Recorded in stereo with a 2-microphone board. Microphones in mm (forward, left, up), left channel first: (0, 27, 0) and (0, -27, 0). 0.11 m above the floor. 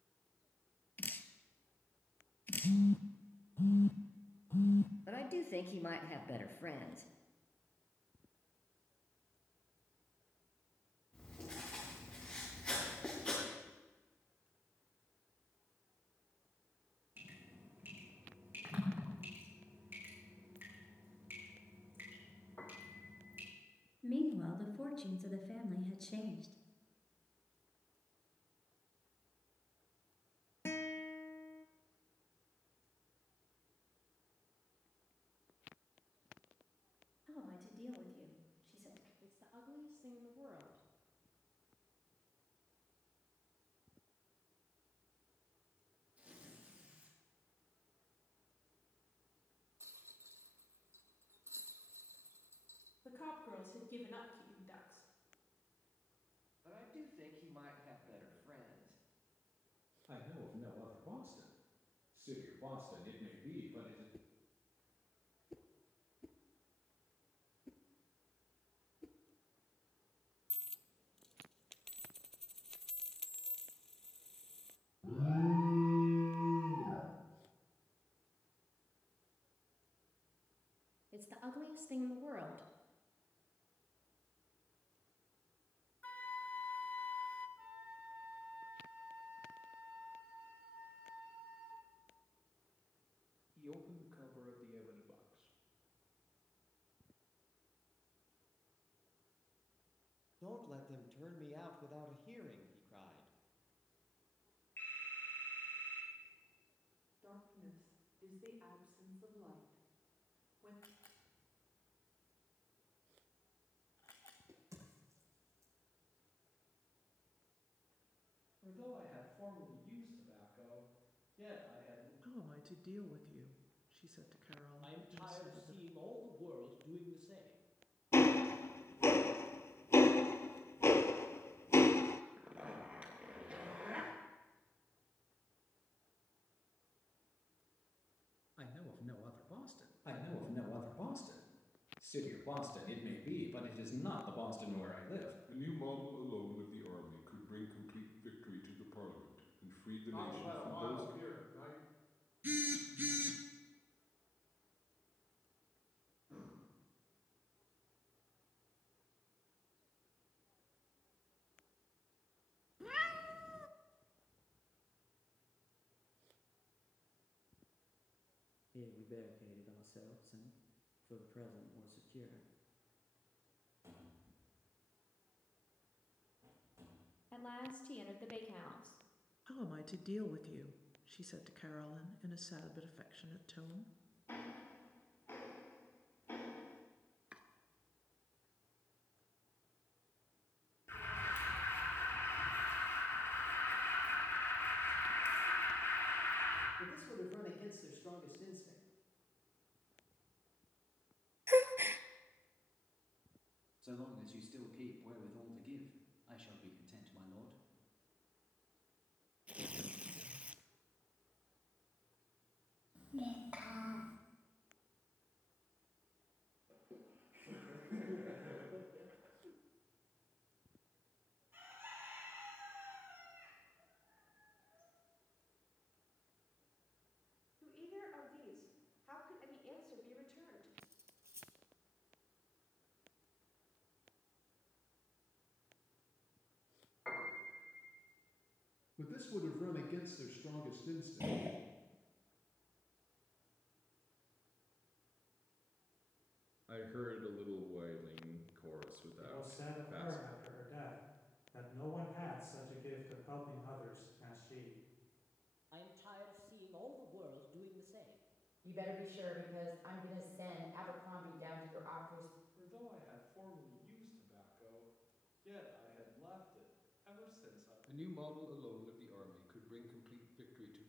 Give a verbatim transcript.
But I do think he might have better friends. Meanwhile, the fortunes of the family had changed. How am I to deal with you? She said. It's the ugliest thing in the world. The cop girls had given up keeping ducks. But I do think he might have better friends. I know of no other Boston. City of Boston it may be, but it is... It's the ugliest thing in the world. He opened the cover of the ebony box. Don't let them turn me out without a hearing, he cried. Darkness is the absence of light. When Although I had formerly used tobacco, yet I had... How am I to deal with you? She said to Carol. I am tired of seeing all the world doing the same. I know of no other Boston. I know of no other Boston. City of Boston it may be, but it is not the Boston where I live. A new model alone of the army could bring complete victory to the Parliament and free the nation from those... Here, right? Here we barricaded ourselves and, for the present, were secure. At last he entered the bakehouse. How am I to deal with you? She said to Carolyn in a sad but affectionate tone. But this would have run against their strongest instinct. So long as you still keep wherewithal to give, I shall be content, my lord. To either of these, how could any answer be returned? But this would have run against their strongest instinct. I heard a little wailing chorus without. It was said of her after her death that no one had such a gift of helping others as she. I am tired of seeing all the world doing the same. You better be sure, because I'm going to send Abercrombie down to your office. For though I had formerly used tobacco, yet I had left it ever since I... A new model alone of the army could bring complete victory to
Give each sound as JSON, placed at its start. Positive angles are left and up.
{"t": 1.0, "sound": "dripping", "side_deg": 40, "distance_m": 0.7}
{"t": 2.6, "sound": "a phone buzzing", "side_deg": 45, "distance_m": 1.0}
{"t": 5.1, "sound": "a woman speaking", "side_deg": 45, "distance_m": 1.6}
{"t": 11.1, "sound": "writing", "side_deg": 20, "distance_m": 7.0}
{"t": 17.2, "sound": "dripping", "side_deg": -40, "distance_m": 5.0}
{"t": 22.6, "sound": "a piano", "side_deg": 40, "distance_m": 2.5}
{"t": 24.0, "sound": "a woman speaking", "side_deg": 10, "distance_m": 2.0}
{"t": 30.6, "sound": "a guitar", "side_deg": 50, "distance_m": 0.8}
{"t": 37.3, "sound": "a woman speaking", "side_deg": 0, "distance_m": 7.5}
{"t": 39.2, "sound": "a woman speaking", "side_deg": -55, "distance_m": 2.0}
{"t": 46.2, "sound": "tearing paper", "side_deg": -25, "distance_m": 5.0}
{"t": 49.8, "sound": "a rattle", "side_deg": -55, "distance_m": 1.1}
{"t": 53.0, "sound": "a woman speaking", "side_deg": 50, "distance_m": 5.0}
{"t": 56.6, "sound": "a woman speaking", "side_deg": -30, "distance_m": 8.5}
{"t": 60.1, "sound": "a man speaking", "side_deg": -55, "distance_m": 3.5}
{"t": 64.1, "sound": "a whoosh", "side_deg": 0, "distance_m": 1.0}
{"t": 70.5, "sound": "a dropped coin", "side_deg": 10, "distance_m": 0.6}
{"t": 75.0, "sound": "an alarm", "side_deg": 20, "distance_m": 4.0}
{"t": 81.1, "sound": "a woman speaking", "side_deg": -40, "distance_m": 2.0}
{"t": 86.0, "sound": "a flute", "side_deg": 30, "distance_m": 0.9}
{"t": 87.6, "sound": "a flute", "side_deg": -30, "distance_m": 7.5}
{"t": 93.6, "sound": "a man speaking", "side_deg": -15, "distance_m": 4.5}
{"t": 100.4, "sound": "a man speaking", "side_deg": 0, "distance_m": 2.5}
{"t": 104.8, "sound": "a phone ringing", "side_deg": 50, "distance_m": 5.0}
{"t": 107.2, "sound": "a woman speaking", "side_deg": -30, "distance_m": 9.0}
{"t": 110.8, "sound": "a camera shutter", "side_deg": 80, "distance_m": 2.5}
{"t": 114.5, "sound": "a crack", "side_deg": -85, "distance_m": 8.0}
{"t": 118.6, "sound": "a man speaking", "side_deg": 10, "distance_m": 6.0}
{"t": 122.2, "sound": "a woman speaking", "side_deg": -15, "distance_m": 1.3}
{"t": 124.8, "sound": "a man speaking", "side_deg": -20, "distance_m": 3.5}
{"t": 128.1, "sound": "ticking", "side_deg": 55, "distance_m": 0.8}
{"t": 132.4, "sound": "a zipper", "side_deg": -25, "distance_m": 3.5}
{"t": 138.6, "sound": "a man speaking", "side_deg": 25, "distance_m": 1.6}
{"t": 140.1, "sound": "a man speaking", "side_deg": 55, "distance_m": 3.0}
{"t": 145.5, "sound": "a man speaking", "side_deg": 70, "distance_m": 4.0}
{"t": 150.1, "sound": "a man speaking", "side_deg": 55, "distance_m": 9.5}
{"t": 152.4, "sound": "a phone buzzing", "side_deg": -40, "distance_m": 2.0}
{"t": 156.3, "sound": "breathing", "side_deg": -25, "distance_m": 4.0}
{"t": 162.8, "sound": "a cat meowing", "side_deg": -15, "distance_m": 0.8}
{"t": 168.7, "sound": "a man speaking", "side_deg": 50, "distance_m": 1.8}
{"t": 173.8, "sound": "a cupboard door", "side_deg": -80, "distance_m": 6.0}
{"t": 177.3, "sound": "a woman speaking", "side_deg": 25, "distance_m": 2.5}
{"t": 179.5, "sound": "a woman speaking", "side_deg": 10, "distance_m": 1.1}
{"t": 184.3, "sound": "ticking", "side_deg": 45, "distance_m": 3.5}
{"t": 187.3, "sound": "chopping", "side_deg": -25, "distance_m": 1.2}
{"t": 190.9, "sound": "an alarm", "side_deg": 55, "distance_m": 3.5}
{"t": 196.8, "sound": "a man speaking", "side_deg": 40, "distance_m": 7.0}
{"t": 201.5, "sound": "a gasp", "side_deg": -50, "distance_m": 0.7}
{"t": 203.8, "sound": "a man speaking", "side_deg": -15, "distance_m": 4.5}
{"t": 209.5, "sound": "tearing paper", "side_deg": -25, "distance_m": 0.6}
{"t": 212.9, "sound": "a child speaking", "side_deg": -25, "distance_m": 3.0}
{"t": 216.7, "sound": "laughter", "side_deg": -40, "distance_m": 2.5}
{"t": 221.5, "sound": "a bird", "side_deg": -50, "distance_m": 7.0}
{"t": 227.6, "sound": "a woman speaking", "side_deg": 10, "distance_m": 8.5}
{"t": 230.8, "sound": "cutlery clinking", "side_deg": -60, "distance_m": 1.4}
{"t": 237.1, "sound": "a piano", "side_deg": 5, "distance_m": 8.5}
{"t": 239.0, "sound": "a man speaking", "side_deg": 45, "distance_m": 2.5}
{"t": 241.2, "sound": "a gunshot", "side_deg": -50, "distance_m": 8.5}
{"t": 246.7, "sound": "a man speaking", "side_deg": -35, "distance_m": 1.7}
{"t": 249.2, "sound": "a man speaking", "side_deg": 60, "distance_m": 9.0}
{"t": 255.7, "sound": "a man speaking", "side_deg": -65, "distance_m": 3.0}
{"t": 258.6, "sound": "a woman speaking", "side_deg": -75, "distance_m": 9.5}
{"t": 262.6, "sound": "a man speaking", "side_deg": -10, "distance_m": 7.0}
{"t": 267.9, "sound": "a man speaking", "side_deg": -15, "distance_m": 3.5}